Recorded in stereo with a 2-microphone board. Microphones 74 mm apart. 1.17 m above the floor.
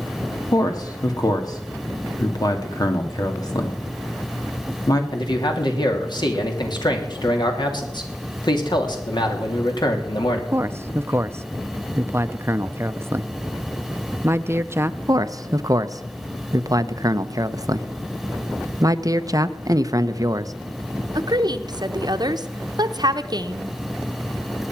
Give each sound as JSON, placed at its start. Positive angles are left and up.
{"t": 0.5, "sound": "a man speaking", "side_deg": 60, "distance_m": 2.0}
{"t": 5.1, "sound": "a man speaking", "side_deg": 80, "distance_m": 2.5}
{"t": 10.5, "sound": "a man speaking", "side_deg": -35, "distance_m": 0.5}
{"t": 15.1, "sound": "a man speaking", "side_deg": -55, "distance_m": 0.8}
{"t": 21.1, "sound": "a woman speaking", "side_deg": -70, "distance_m": 1.1}